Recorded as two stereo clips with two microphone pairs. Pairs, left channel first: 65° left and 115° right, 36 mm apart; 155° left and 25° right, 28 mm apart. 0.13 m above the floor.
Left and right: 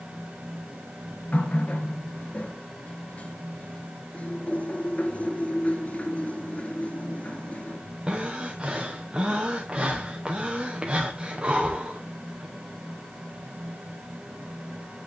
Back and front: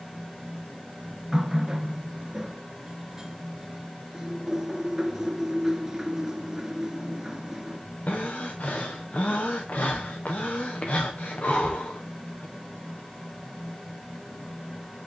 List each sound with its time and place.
1.3 s a running tap: 40° left, 1.4 m
8.1 s breathing: 170° right, 2.5 m